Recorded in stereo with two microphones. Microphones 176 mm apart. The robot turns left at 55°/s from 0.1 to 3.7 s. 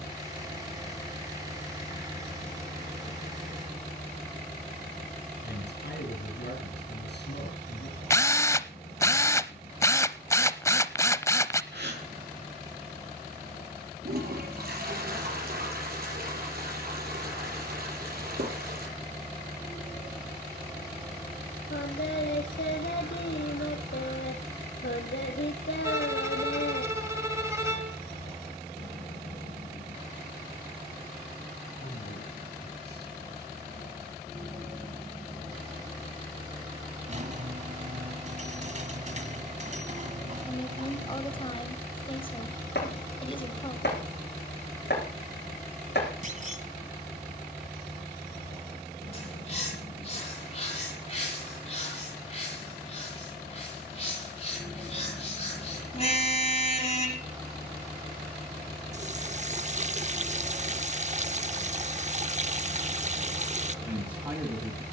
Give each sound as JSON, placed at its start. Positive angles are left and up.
{"t": 5.4, "sound": "a man speaking", "side_deg": 75, "distance_m": 6.0}
{"t": 8.1, "sound": "a drill", "side_deg": 15, "distance_m": 0.8}
{"t": 11.7, "sound": "a gasp", "side_deg": -70, "distance_m": 8.0}
{"t": 14.1, "sound": "a toilet flushing", "side_deg": -60, "distance_m": 6.0}
{"t": 21.7, "sound": "singing", "side_deg": 80, "distance_m": 3.0}
{"t": 25.8, "sound": "a violin", "side_deg": -15, "distance_m": 2.5}
{"t": 31.8, "sound": "a man speaking", "side_deg": 75, "distance_m": 4.0}
{"t": 37.1, "sound": "a squeak", "side_deg": -45, "distance_m": 2.0}
{"t": 40.5, "sound": "a woman speaking", "side_deg": 30, "distance_m": 3.0}
{"t": 42.8, "sound": "chopping", "side_deg": 75, "distance_m": 6.5}
{"t": 46.2, "sound": "a clunk", "side_deg": -45, "distance_m": 1.5}
{"t": 49.1, "sound": "a bird", "side_deg": 35, "distance_m": 9.0}
{"t": 55.9, "sound": "a car horn", "side_deg": 30, "distance_m": 9.5}
{"t": 58.9, "sound": "a running tap", "side_deg": -40, "distance_m": 0.7}
{"t": 63.9, "sound": "a man speaking", "side_deg": -20, "distance_m": 3.0}